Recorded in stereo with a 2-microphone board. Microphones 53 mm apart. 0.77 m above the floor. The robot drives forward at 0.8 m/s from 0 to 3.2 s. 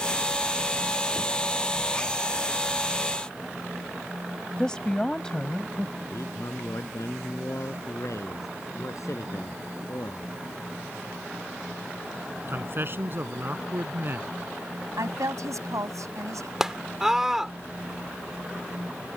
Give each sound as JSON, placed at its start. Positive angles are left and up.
{"t": 4.6, "sound": "a woman speaking", "side_deg": 15}
{"t": 6.0, "sound": "a man speaking", "side_deg": 70}
{"t": 12.5, "sound": "a man speaking", "side_deg": -45}
{"t": 15.0, "sound": "a woman speaking", "side_deg": -80}
{"t": 16.6, "sound": "a scream", "side_deg": -10}